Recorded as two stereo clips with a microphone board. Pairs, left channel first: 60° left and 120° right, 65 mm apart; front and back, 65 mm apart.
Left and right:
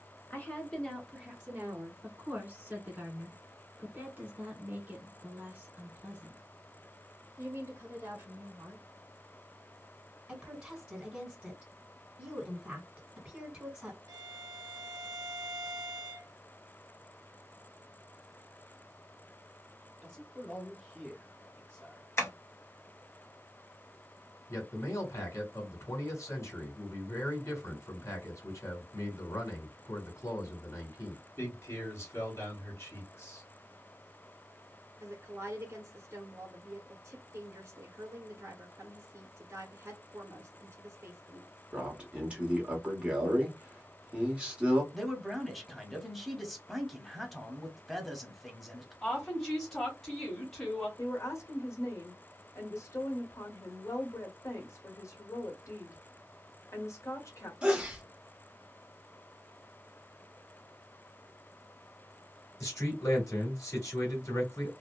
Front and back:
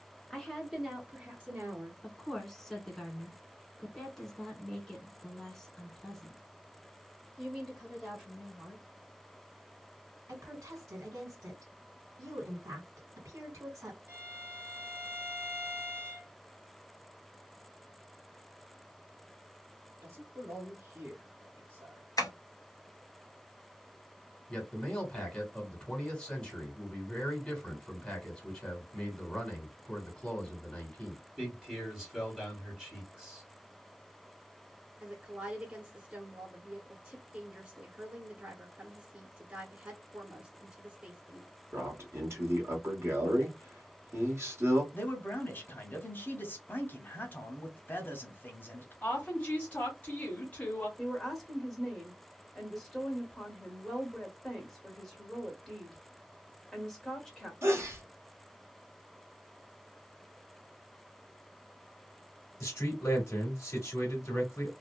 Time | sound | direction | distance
0.3 | a woman speaking | 75° left | 1.0 m
2.0 | a woman speaking | 90° right | 1.2 m
7.4 | a woman speaking | 105° right | 0.9 m
10.3 | a woman speaking | 170° left | 1.9 m
14.1 | a violin | 125° right | 0.6 m
20.0 | a man speaking | 155° left | 1.3 m
22.2 | tapping | 15° left | 1.1 m
24.5 | a man speaking | 75° left | 1.7 m
31.4 | a man speaking | 90° left | 1.6 m
35.0 | a woman speaking | 120° right | 1.6 m
41.7 | a man speaking | 170° left | 1.3 m
44.9 | a man speaking | 30° right | 0.9 m
49.0 | a woman speaking | 20° right | 1.2 m
51.0 | a woman speaking | 85° left | 1.3 m
57.6 | a sneeze | 170° left | 1.0 m
62.6 | a man speaking | 40° left | 1.2 m